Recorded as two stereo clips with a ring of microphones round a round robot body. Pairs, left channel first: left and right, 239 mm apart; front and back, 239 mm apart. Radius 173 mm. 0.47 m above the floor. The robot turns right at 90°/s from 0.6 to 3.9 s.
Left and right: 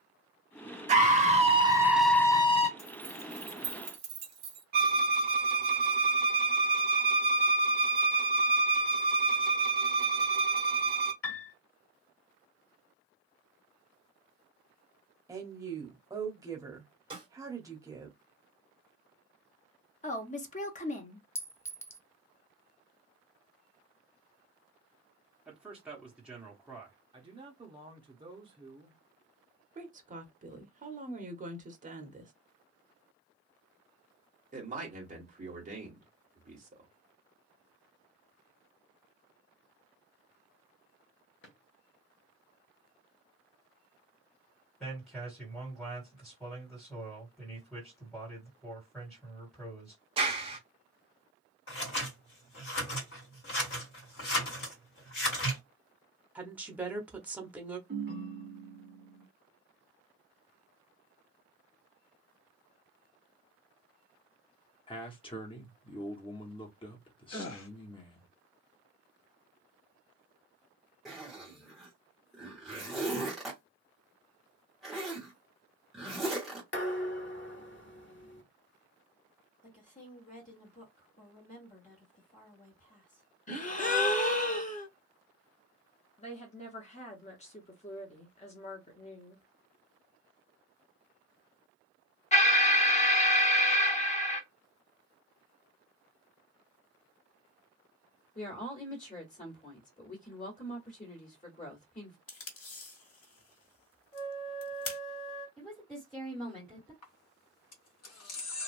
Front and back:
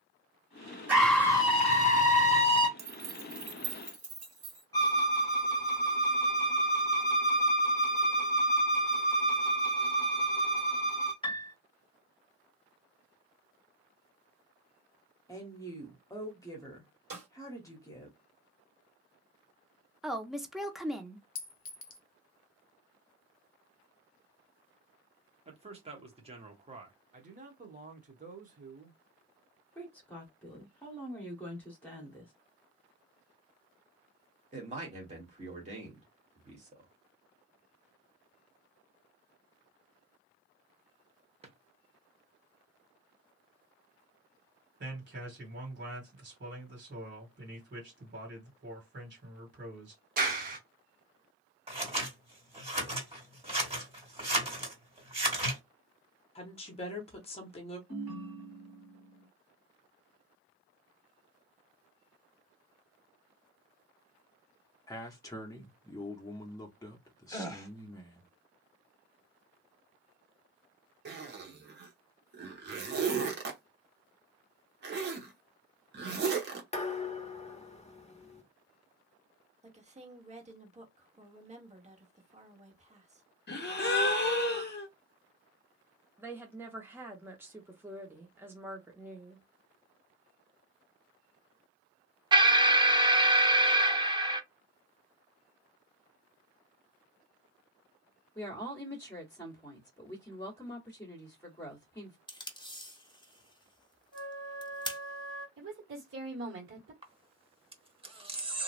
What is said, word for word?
And you, oh giver, how did you give? Oh, Miss Brill, come in. At first that was the general cry. I do not belong to those who... Great Scott, Billy, how long are you going to stand this? It might have been preordained to be so. Then, casting one glance at the swelling of the soil, beneath which the body of the poor Frenchman reposed, hadn't you better put something over? Half turning, the old woman looked up at the slimy man. Like a thing read in a book or remembered out of the faraway past. They had never had much superfluity, as Margaret knew. We are all immature at some points, but we can welcome opportunities for growth. Painful. It was at this very moment that...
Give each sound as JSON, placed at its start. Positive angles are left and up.
{"t": 0.9, "sound": "a scream", "azimuth_deg": -105, "distance_m": 0.8}
{"t": 2.8, "sound": "keys jangling", "azimuth_deg": 140, "distance_m": 1.2}
{"t": 4.7, "sound": "a violin", "azimuth_deg": -65, "distance_m": 0.7}
{"t": 11.2, "sound": "a piano", "azimuth_deg": 70, "distance_m": 1.1}
{"t": 15.3, "sound": "a woman speaking", "azimuth_deg": -45, "distance_m": 1.1}
{"t": 17.1, "sound": "a snare drum", "azimuth_deg": -155, "distance_m": 2.0}
{"t": 20.0, "sound": "a woman speaking", "azimuth_deg": 95, "distance_m": 0.7}
{"t": 21.4, "sound": "a clink", "azimuth_deg": 15, "distance_m": 0.6}
{"t": 25.4, "sound": "a man speaking", "azimuth_deg": -170, "distance_m": 1.0}
{"t": 27.1, "sound": "a man speaking", "azimuth_deg": -150, "distance_m": 0.8}
{"t": 29.8, "sound": "a woman speaking", "azimuth_deg": -80, "distance_m": 0.9}
{"t": 34.5, "sound": "a man speaking", "azimuth_deg": -135, "distance_m": 1.4}
{"t": 41.4, "sound": "a drawer", "azimuth_deg": 120, "distance_m": 0.9}
{"t": 44.8, "sound": "a man speaking", "azimuth_deg": 180, "distance_m": 1.9}
{"t": 50.2, "sound": "a clap", "azimuth_deg": -150, "distance_m": 0.7}
{"t": 51.7, "sound": "scissors", "azimuth_deg": 120, "distance_m": 1.9}
{"t": 56.4, "sound": "a woman speaking", "azimuth_deg": -15, "distance_m": 0.7}
{"t": 57.9, "sound": "a ringtone", "azimuth_deg": -145, "distance_m": 1.8}
{"t": 64.9, "sound": "a man speaking", "azimuth_deg": 55, "distance_m": 0.8}
{"t": 67.3, "sound": "a gasp", "azimuth_deg": 80, "distance_m": 1.2}
{"t": 71.0, "sound": "a zipper", "azimuth_deg": 180, "distance_m": 1.0}
{"t": 76.7, "sound": "dishes clattering", "azimuth_deg": 60, "distance_m": 0.9}
{"t": 79.6, "sound": "a woman speaking", "azimuth_deg": 135, "distance_m": 1.4}
{"t": 83.5, "sound": "a gasp", "azimuth_deg": 35, "distance_m": 0.9}
{"t": 86.2, "sound": "a woman speaking", "azimuth_deg": 110, "distance_m": 0.8}
{"t": 92.3, "sound": "an alarm", "azimuth_deg": 125, "distance_m": 0.6}
{"t": 98.3, "sound": "a woman speaking", "azimuth_deg": 75, "distance_m": 1.4}
{"t": 102.3, "sound": "tape being pulled", "azimuth_deg": 70, "distance_m": 1.0}
{"t": 104.1, "sound": "a flute", "azimuth_deg": 120, "distance_m": 2.0}
{"t": 105.6, "sound": "a woman speaking", "azimuth_deg": 175, "distance_m": 1.5}
{"t": 107.0, "sound": "a camera shutter", "azimuth_deg": 110, "distance_m": 1.0}